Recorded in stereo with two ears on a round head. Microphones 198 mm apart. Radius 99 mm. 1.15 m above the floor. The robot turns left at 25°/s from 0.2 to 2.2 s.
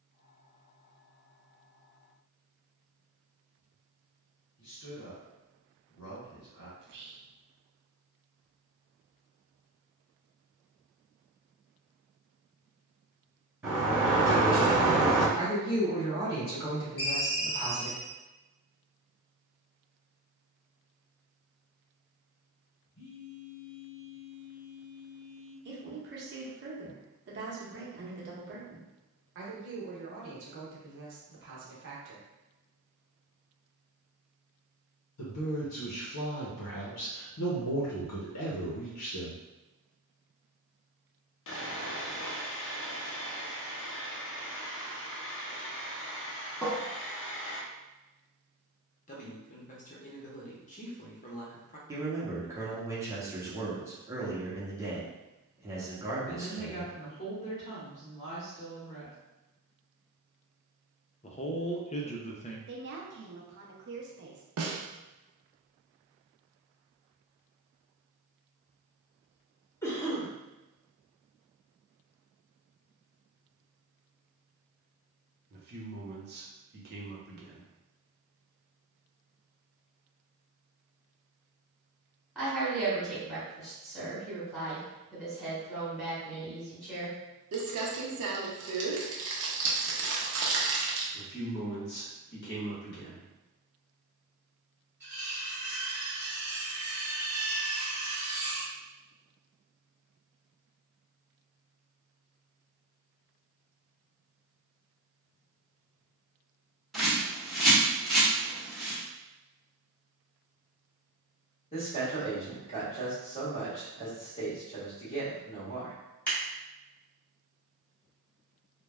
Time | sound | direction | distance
4.6 | a man speaking | 55° left (ahead or behind) | 1.1 m
6.8 | whispering | 50° right (ahead or behind) | 0.6 m
13.6 | a sliding door | 5° right (ahead or behind) | 1.9 m
15.4 | a man speaking | 25° left (ahead or behind) | 1.6 m
17.0 | a ringtone | 45° left (ahead or behind) | 0.9 m
22.9 | a phone buzzing | 35° left (ahead or behind) | 1.9 m
25.6 | a woman speaking | 50° right (ahead or behind) | 1.0 m
29.4 | a man speaking | 55° right (ahead or behind) | 1.0 m
35.2 | a man speaking | 80° left | 0.7 m
41.5 | sawing | 55° left (ahead or behind) | 0.6 m
46.6 | a cupboard door | 10° left (ahead or behind) | 0.7 m
49.1 | a man speaking | 35° left (ahead or behind) | 0.7 m
51.9 | a man speaking | 15° right (ahead or behind) | 0.8 m
56.3 | a woman speaking | 35° left (ahead or behind) | 1.1 m
61.2 | a man speaking | 30° left (ahead or behind) | 0.5 m
62.7 | a woman speaking | 50° right (ahead or behind) | 0.6 m
64.6 | a snare drum | 65° right (ahead or behind) | 0.6 m
69.8 | a cough | 10° left (ahead or behind) | 0.9 m
75.5 | a man speaking | 45° right (ahead or behind) | 0.7 m
82.3 | a woman speaking | centre (ahead or behind) | 1.9 m
87.5 | crumpling | 70° right (ahead or behind) | 0.7 m
91.1 | a man speaking | 45° left (ahead or behind) | 1.2 m
95.0 | cutlery clinking | 10° right (ahead or behind) | 1.3 m
106.9 | a bird | centre (ahead or behind) | 1.0 m
111.7 | a man speaking | 25° left (ahead or behind) | 1.3 m
116.3 | scissors | 5° left (ahead or behind) | 1.7 m